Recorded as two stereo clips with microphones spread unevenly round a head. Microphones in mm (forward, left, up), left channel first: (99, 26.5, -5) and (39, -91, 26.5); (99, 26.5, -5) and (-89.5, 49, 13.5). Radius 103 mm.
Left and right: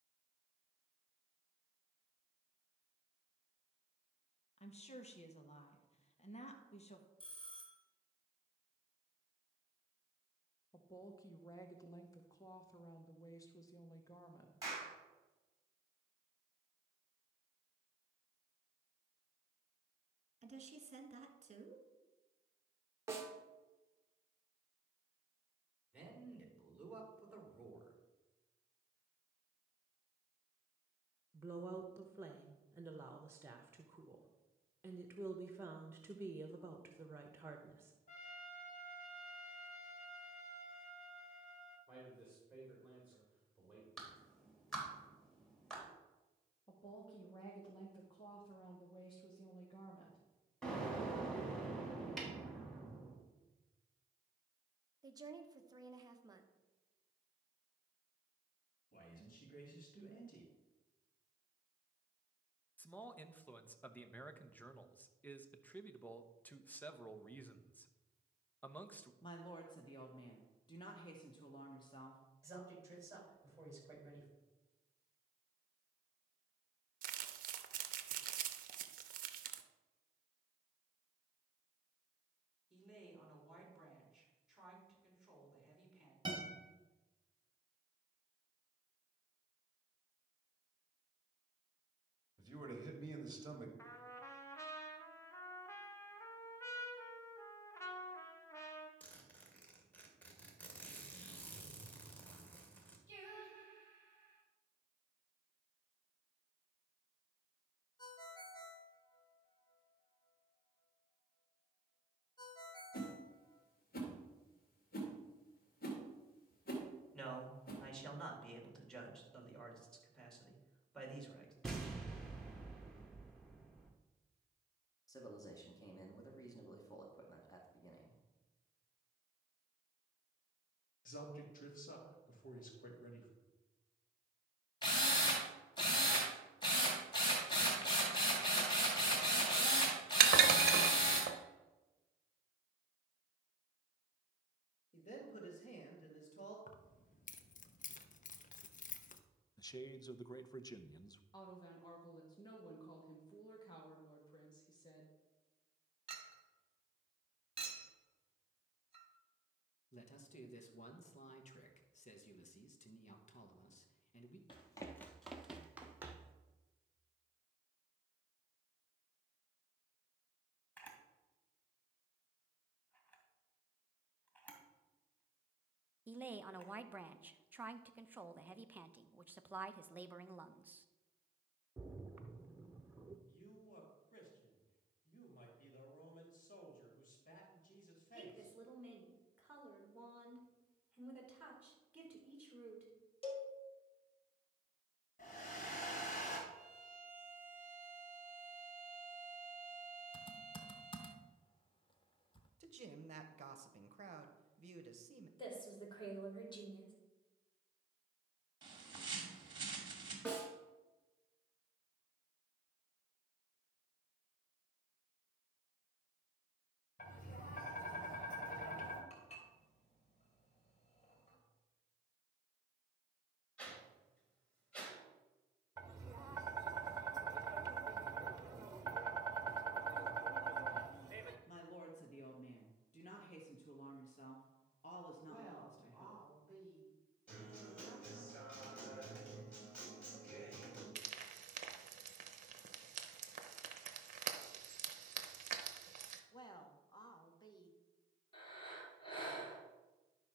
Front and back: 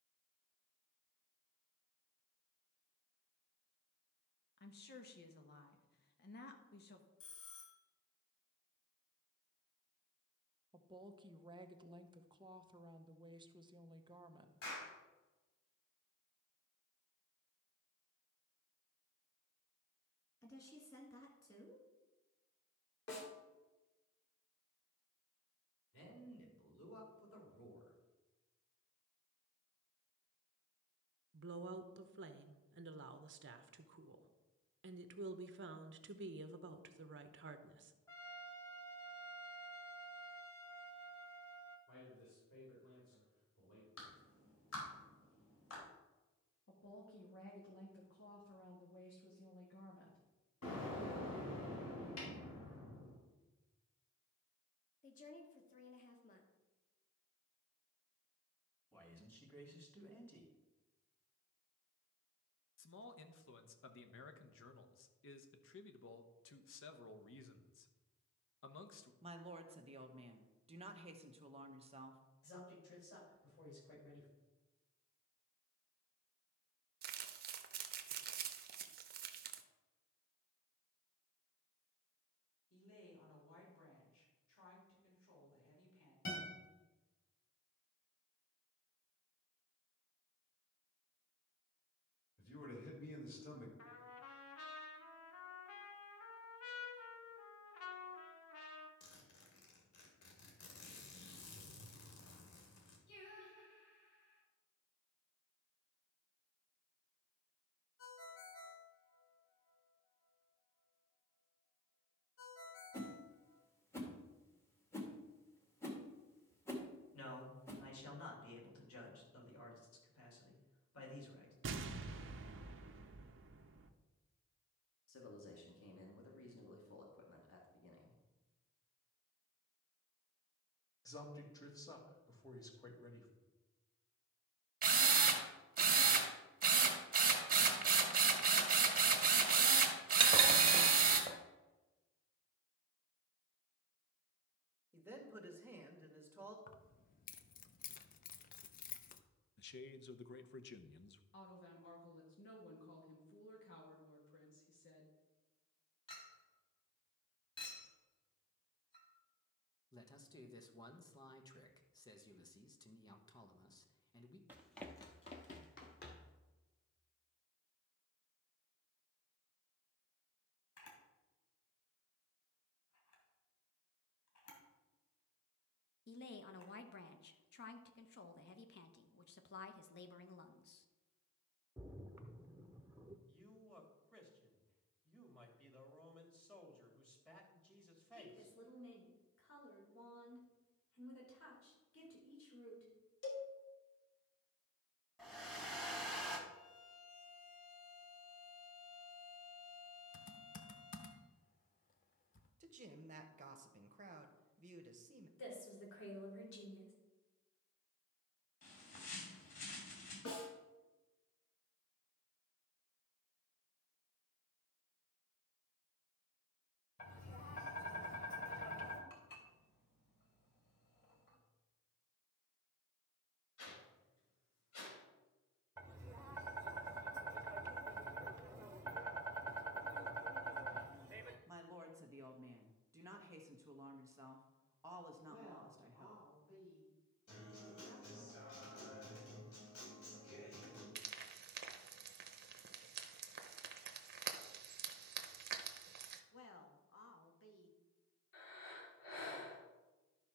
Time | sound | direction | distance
4.6 | a woman speaking | 30° left | 1.0 m
7.2 | a bell | 15° left | 1.9 m
10.7 | a woman speaking | 110° left | 0.8 m
14.6 | a clap | 50° right | 5.5 m
20.4 | a woman speaking | 80° right | 1.8 m
23.1 | a snare drum | 45° right | 2.5 m
25.9 | a man speaking | 35° right | 3.5 m
31.3 | a woman speaking | 160° left | 0.9 m
38.1 | a trumpet | 65° left | 1.4 m
41.9 | a man speaking | 40° right | 3.5 m
44.0 | a clap | 25° right | 3.5 m
46.7 | a woman speaking | 10° left | 1.9 m
50.6 | an explosion | 25° right | 3.5 m
52.2 | a snare drum | 25° right | 4 m
55.0 | a woman speaking | 50° right | 1.1 m
58.9 | a man speaking | 70° left | 3 m
62.8 | a man speaking | 10° right | 1.0 m
69.2 | a woman speaking | 115° left | 1.1 m
72.4 | a man speaking | 50° right | 5.5 m
77.0 | crumpling | 140° right | 0.6 m
82.7 | a woman speaking | 30° right | 4.5 m
86.2 | a guitar | 55° right | 3.5 m
92.4 | a man speaking | 55° right | 2.5 m
93.8 | a trumpet | 5° right | 1.3 m
99.0 | a zipper | 20° right | 2 m
103.1 | singing | 50° right | 5 m
108.0 | a ringtone | 5° left | 2 m
112.9 | a whoosh | 70° left | 2 m
117.1 | a man speaking | 20° right | 3.5 m
121.6 | an explosion | 150° left | 0.8 m
125.1 | a man speaking | straight ahead | 1.7 m
131.1 | a man speaking | 65° left | 2 m
134.8 | a drill | 130° left | 1.8 m
140.2 | dishes clattering | 120° right | 0.7 m
144.9 | a man speaking | 95° left | 2.0 m
146.7 | keys jangling | 40° left | 0.7 m
149.6 | a man speaking | 10° left | 0.7 m
151.3 | a woman speaking | 10° left | 1.7 m
156.1 | a clink | 75° right | 1.5 m
159.9 | a man speaking | 60° left | 1.2 m
164.5 | running footsteps | 115° left | 1.1 m
170.8 | a camera shutter | 20° right | 2 m
176.1 | a woman speaking | 35° right | 0.9 m
181.8 | a splash | 135° right | 0.7 m
183.3 | a man speaking | 75° left | 2.5 m
188.1 | a woman speaking | 35° right | 4.5 m
193.2 | a cowbell | 20° left | 2.5 m
195.2 | a hair dryer | 80° left | 2.5 m
196.5 | a violin | 35° right | 2.5 m
200.1 | typing on a keyboard | 15° left | 0.8 m
202.6 | a man speaking | 145° right | 0.9 m
205.4 | a woman speaking | 10° left | 3.5 m
208.6 | a bird | 60° right | 2.5 m
210.2 | a snare drum | 15° right | 4 m
217.0 | tapping | 40° left | 2.0 m
219.1 | dishes clattering | 25° left | 3 m
223.6 | a whoosh | 20° right | 2.5 m
225.8 | tapping | 130° right | 0.8 m
231.5 | a woman speaking | 100° left | 1.4 m
235.3 | a woman speaking | 40° right | 5 m
237.3 | a guitar | 15° right | 5 m
240.9 | frying | 155° right | 0.8 m
246.3 | a woman speaking | 10° left | 1.5 m
248.3 | breathing | 5° left | 3.5 m